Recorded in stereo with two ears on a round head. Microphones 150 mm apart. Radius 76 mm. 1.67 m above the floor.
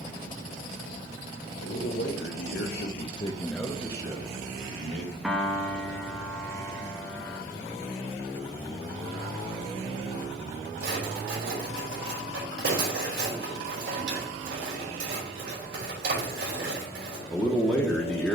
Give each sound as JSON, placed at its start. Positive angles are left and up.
{"t": 1.6, "sound": "a man speaking", "side_deg": 85, "distance_m": 1.5}
{"t": 5.2, "sound": "a piano", "side_deg": 0, "distance_m": 0.8}
{"t": 10.8, "sound": "a drawer", "side_deg": -75, "distance_m": 4.5}
{"t": 17.3, "sound": "a man speaking", "side_deg": 5, "distance_m": 1.0}